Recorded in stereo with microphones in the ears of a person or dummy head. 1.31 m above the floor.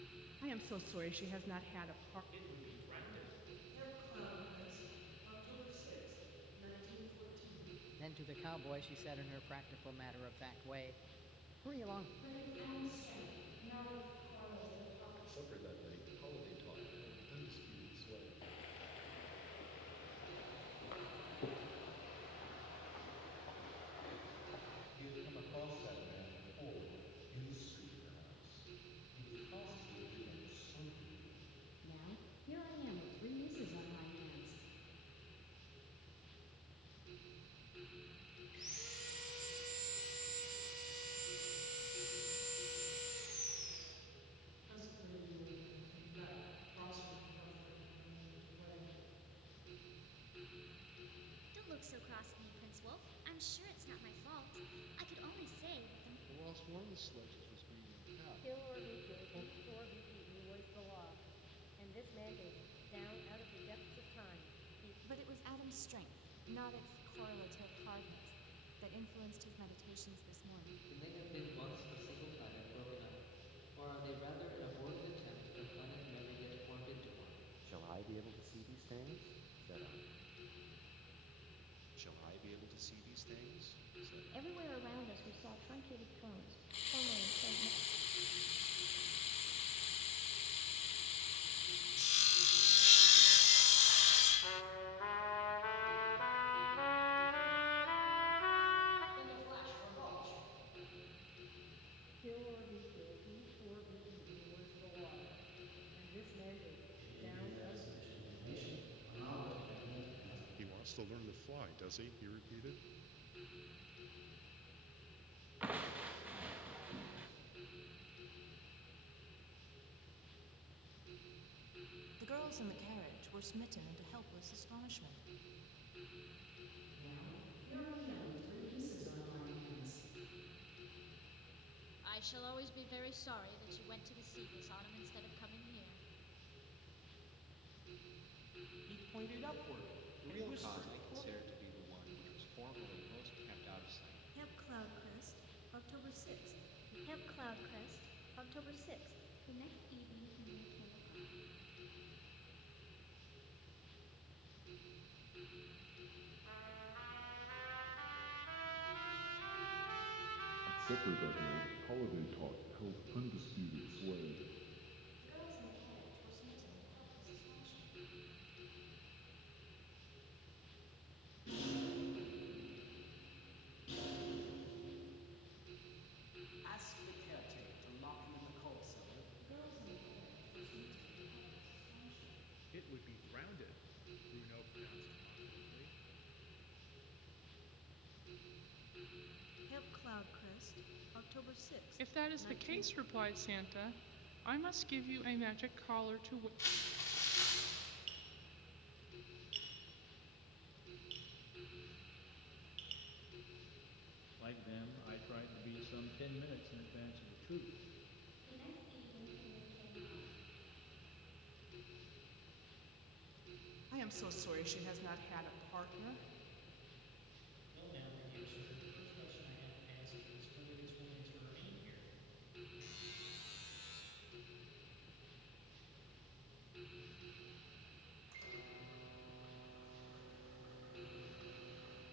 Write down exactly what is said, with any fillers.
I am so sorry she has not had a part. It would be grand. M. Cloud Nest, October sixth, nineteen fourteen. Then to the cowboy, she said in her practical, matter-of-fact way, "Hurry along." Ready to come straight. Now with holiday talk. Over that night, holiday talk held undisputed sway. He had come across that man before, in the street perhaps. He was positive he had spoken to him. Ma'am, here I am with three nieces on my hands. Peasant lady opened, and that cross-word comfort rang in her play. Don't look so cross at me, Prince Wolf. I'm sure it's not my fault. I could only say that the... Or else one of the sledges was being attacked. Kill or be killed, eat or be eaten was the law. And this mandate, down out of the depths of time, he... But it was Adam's strength, not its correlative hardness, that influenced his meditations this morning. They may have been once a single time and broken up. Or are they rather an abortive attempt at a planet never yet formed into one? Shall I be able to see these things? Said I. Shall I be able to see these things? Said I. Everywhere around us we saw truncated cones, formerly segment. In the flash for mulch. Kill or be killed, eat or be eaten was the law. And this mandate, it may down be that insufficient information. I'm not what the gentleman demands. He wants to learn to fly, does he? He repeated. The girls in the carriage were smitten into helpless astonishment. Ma'am, here I am with three nieces on my hands. I shall always be very sorry that you went to the sea this autumn instead of coming here. He pointed upward. The real cause I consider to be the one which was formerly most kept out of sight. Camp Cloudcrest, October sixth. Camp Cloudcrest, October sixth. The next evening Henry came by. At supper that night, holiday talk held undisputed sway. The girls in the carriage were smitten into helpless astonishment. Ask the caretaker to lock him in the coal cellar. The girls in the carriage were smitten into helpless astonishment. It would be grounded, Bruno pronounced confidently. Camp Cloudcrest, October sixth. If that is the case, replied Santa, I must give you a magic collar to wear. Like them, I tried to be some ten minutes in advance of the truth. The next evening, Henry came by. I am so sorry she has not had a partner. No, ma'am, my dear sir. The first question I have to ask is whether this woman is her aim here.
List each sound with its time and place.
0.4 s a woman speaking: 10° right (ahead or behind), 0.7 m
2.3 s a man speaking: 40° right (ahead or behind), 5.5 m
3.7 s a woman speaking: 85° right, 6 m
8.0 s a man speaking: 10° right (ahead or behind), 0.6 m
12.2 s a woman speaking: 55° left (ahead or behind), 7.5 m
15.2 s a man speaking: 5° left (ahead or behind), 4 m
18.4 s footsteps: 35° left (ahead or behind), 1.5 m; by 24.9 s 40° left (ahead or behind), 4 m
24.9 s a man speaking: 30° left (ahead or behind), 5.5 m
31.8 s a woman speaking: 60° left (ahead or behind), 1.3 m
38.5 s sawing: centre (ahead or behind), 6 m
44.7 s a woman speaking: 65° right (ahead or behind), 5 m
51.5 s a woman speaking: 55° right (ahead or behind), 1.1 m
56.3 s a man speaking: 25° right (ahead or behind), 1.3 m
58.4 s a woman speaking: 10° left (ahead or behind), 1.4 m
65.0 s a woman speaking: 75° right (ahead or behind), 0.9 m
70.9 s a man speaking: 35° left (ahead or behind), 3 m
77.6 s a man speaking: 25° right (ahead or behind), 0.6 m
82.0 s a man speaking: 65° right (ahead or behind), 1.3 m
84.3 s a woman speaking: 10° right (ahead or behind), 1.1 m
86.7 s a running tap: 40° left (ahead or behind), 0.5 m
92.0 s sawing: 40° left (ahead or behind), 0.6 m
94.4 s a trumpet: 10° left (ahead or behind), 1.0 m
99.2 s a man speaking: 30° left (ahead or behind), 8.5 m
102.2 s a woman speaking: centre (ahead or behind), 2.5 m
107.0 s a man speaking: 75° right (ahead or behind), 6.5 m
110.6 s a man speaking: 45° right (ahead or behind), 0.5 m
115.6 s crushing: 10° right (ahead or behind), 1.2 m
122.2 s a woman speaking: 80° right, 1.1 m
126.9 s a woman speaking: 85° right, 5.5 m
132.0 s a woman speaking: 20° left (ahead or behind), 0.8 m
138.9 s a man speaking: centre (ahead or behind), 3.5 m
140.2 s a man speaking: 25° right (ahead or behind), 1.9 m
144.3 s a woman speaking: 65° right (ahead or behind), 2 m
147.1 s a woman speaking: 5° right (ahead or behind), 1.1 m
149.5 s a woman speaking: 60° left (ahead or behind), 1.9 m
156.4 s a trumpet: 80° right, 2 m
160.7 s a man speaking: 35° right (ahead or behind), 1.0 m
165.2 s a woman speaking: 60° right (ahead or behind), 9 m
171.5 s a rattle: 40° left (ahead or behind), 9 m
176.6 s a man speaking: 55° left (ahead or behind), 2.5 m
179.4 s a woman speaking: 70° right (ahead or behind), 3 m
182.7 s a man speaking: 40° left (ahead or behind), 0.7 m
189.7 s a woman speaking: 75° left (ahead or behind), 0.8 m
192.0 s a woman speaking: 60° right (ahead or behind), 0.5 m
196.6 s crumpling: 15° left (ahead or behind), 4 m
198.1 s tapping: 35° right (ahead or behind), 4.5 m
204.4 s a man speaking: 65° left (ahead or behind), 0.9 m
208.5 s a woman speaking: centre (ahead or behind), 7 m
213.9 s a woman speaking: 80° right, 1.6 m
217.7 s a man speaking: 45° right (ahead or behind), 7.5 m
222.8 s a buzzer: 70° left (ahead or behind), 6 m
228.3 s a microwave: 70° right (ahead or behind), 5 m